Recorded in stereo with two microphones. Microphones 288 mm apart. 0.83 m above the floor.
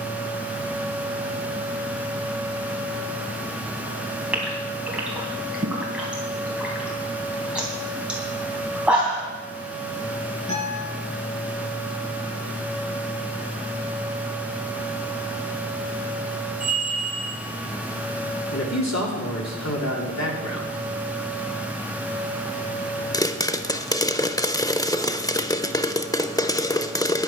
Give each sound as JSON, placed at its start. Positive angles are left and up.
{"t": 4.3, "sound": "a gasp", "side_deg": -5, "distance_m": 3.5}
{"t": 10.5, "sound": "a guitar", "side_deg": 70, "distance_m": 6.0}
{"t": 16.6, "sound": "a bell", "side_deg": 20, "distance_m": 6.5}
{"t": 18.5, "sound": "a man speaking", "side_deg": 65, "distance_m": 2.5}
{"t": 23.1, "sound": "a pop", "side_deg": 10, "distance_m": 0.5}